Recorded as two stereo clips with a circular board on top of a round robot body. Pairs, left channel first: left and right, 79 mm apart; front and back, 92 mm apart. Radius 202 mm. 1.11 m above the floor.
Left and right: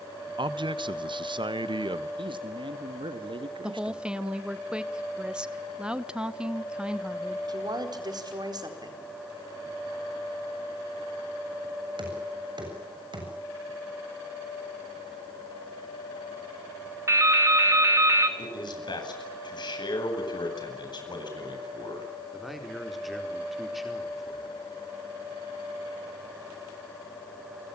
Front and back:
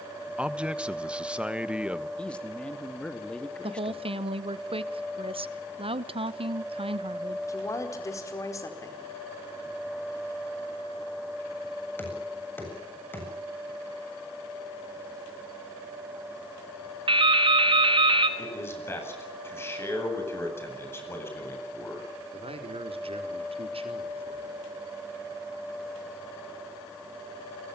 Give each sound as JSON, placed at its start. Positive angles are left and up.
{"t": 0.4, "sound": "a man speaking", "azimuth_deg": -100, "distance_m": 1.5}
{"t": 2.2, "sound": "a man speaking", "azimuth_deg": -80, "distance_m": 2.5}
{"t": 3.6, "sound": "a woman speaking", "azimuth_deg": -170, "distance_m": 1.2}
{"t": 7.5, "sound": "a woman speaking", "azimuth_deg": -55, "distance_m": 4.5}
{"t": 12.0, "sound": "knocking", "azimuth_deg": -70, "distance_m": 7.5}
{"t": 17.1, "sound": "dripping", "azimuth_deg": -145, "distance_m": 0.6}
{"t": 18.4, "sound": "a man speaking", "azimuth_deg": 65, "distance_m": 8.5}
{"t": 22.3, "sound": "a man speaking", "azimuth_deg": 180, "distance_m": 4.5}